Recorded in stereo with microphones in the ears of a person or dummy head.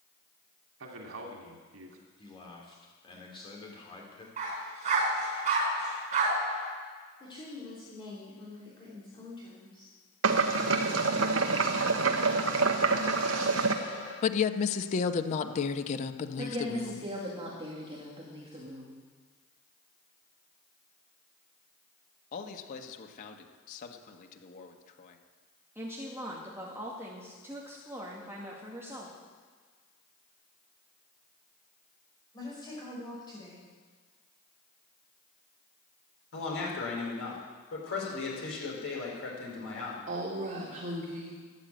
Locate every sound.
0.8 s a man speaking: 80° right, 2.5 m
2.2 s a man speaking: 25° left (ahead or behind), 3.5 m
4.4 s a dog barking: 45° right (ahead or behind), 4.5 m
7.2 s a woman speaking: 25° left (ahead or behind), 3 m
10.2 s boiling: 70° right (ahead or behind), 1.0 m
14.2 s a woman speaking: 45° left (ahead or behind), 0.9 m
16.4 s a woman speaking: 25° right (ahead or behind), 2.5 m
22.3 s a man speaking: 50° left (ahead or behind), 1.6 m
25.8 s a woman speaking: 15° right (ahead or behind), 2.0 m
32.3 s a woman speaking: 25° left (ahead or behind), 6 m
36.3 s a man speaking: 75° left (ahead or behind), 4.5 m
40.1 s a woman speaking: 45° right (ahead or behind), 3.5 m